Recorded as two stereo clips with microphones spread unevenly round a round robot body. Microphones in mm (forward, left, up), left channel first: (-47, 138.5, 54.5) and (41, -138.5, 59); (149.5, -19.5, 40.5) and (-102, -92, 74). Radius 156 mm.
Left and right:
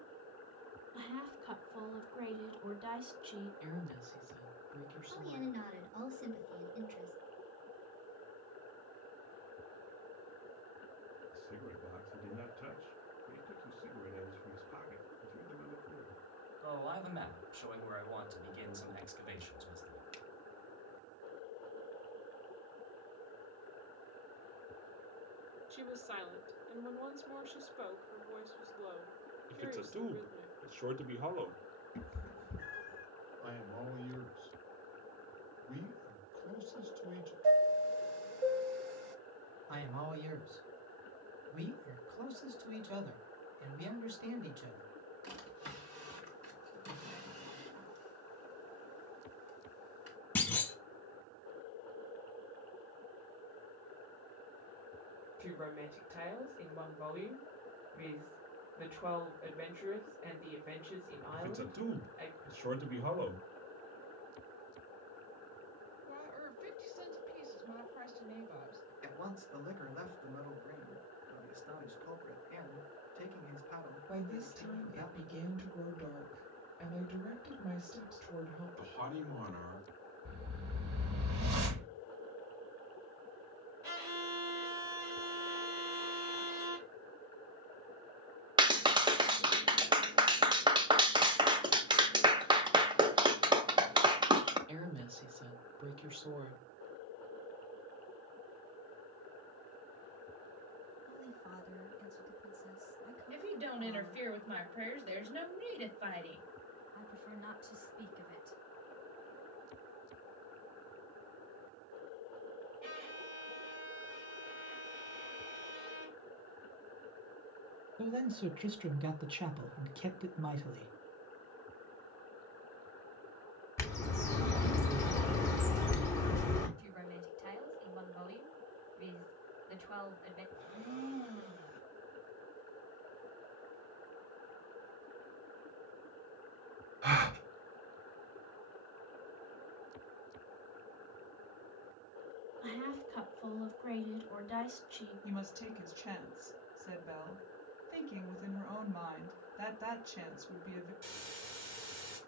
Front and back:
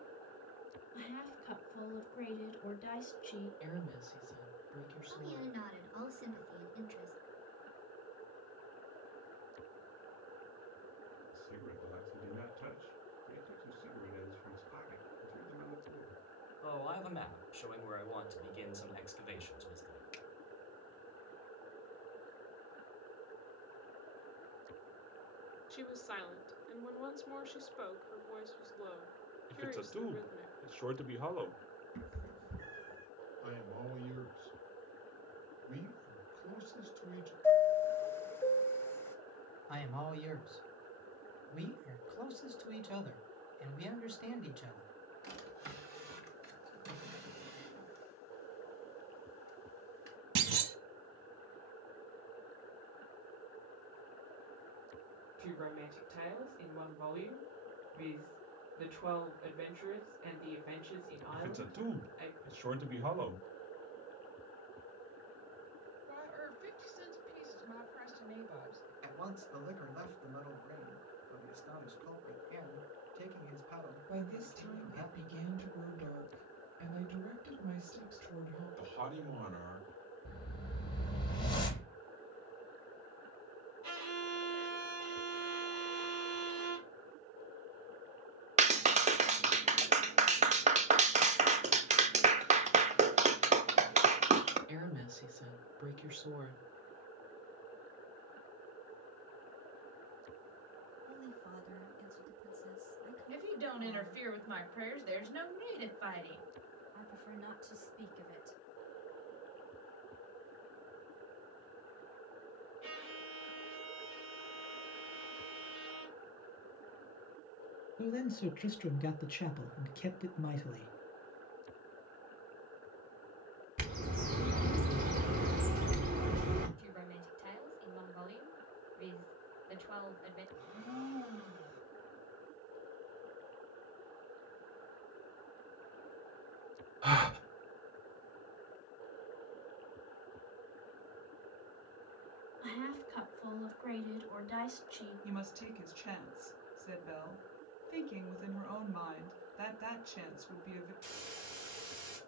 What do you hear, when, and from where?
0.9 s a woman speaking: 5° right, 1.2 m
3.6 s a woman speaking: 70° right, 1.3 m
5.1 s a woman speaking: 130° right, 1.8 m
11.3 s a man speaking: 145° right, 4 m
16.6 s a man speaking: 35° right, 1.6 m
20.1 s a finger snap: 10° right, 0.9 m
25.7 s a woman speaking: 50° right, 1.0 m
29.5 s a man speaking: 65° right, 0.9 m
31.9 s a cat meowing: 165° left, 0.9 m
33.4 s a man speaking: 115° right, 2.5 m
37.4 s a chime: 65° right, 0.6 m
39.7 s a man speaking: 75° right, 1.9 m
45.2 s a drawer: 110° right, 2.0 m
50.4 s a clunk: 170° right, 0.7 m
55.4 s a woman speaking: 155° right, 1.6 m
61.3 s a man speaking: 120° right, 1.8 m
66.1 s a woman speaking: 125° right, 2 m
69.0 s a man speaking: 135° right, 4 m
74.1 s a woman speaking: 160° right, 1.9 m
78.8 s a man speaking: 120° right, 2.5 m
80.2 s a whoosh: 50° right, 1.7 m
83.8 s a violin: 150° right, 3 m
88.6 s a clap: 125° right, 0.8 m
94.7 s a woman speaking: 135° right, 1.4 m
101.1 s a woman speaking: 125° right, 3.5 m
103.3 s a woman speaking: 140° right, 2.5 m
106.9 s a woman speaking: 125° right, 3.5 m
112.8 s a violin: 125° right, 3 m
118.0 s a man speaking: 5° right, 1.1 m
123.8 s a bird: 170° left, 1.4 m
126.8 s a woman speaking: 110° right, 3 m
130.5 s a blender: 135° right, 2 m
137.0 s a gasp: 95° right, 0.9 m
142.6 s a woman speaking: 120° right, 3.5 m
145.2 s a woman speaking: 150° right, 3 m
151.0 s a hiss: 120° right, 4 m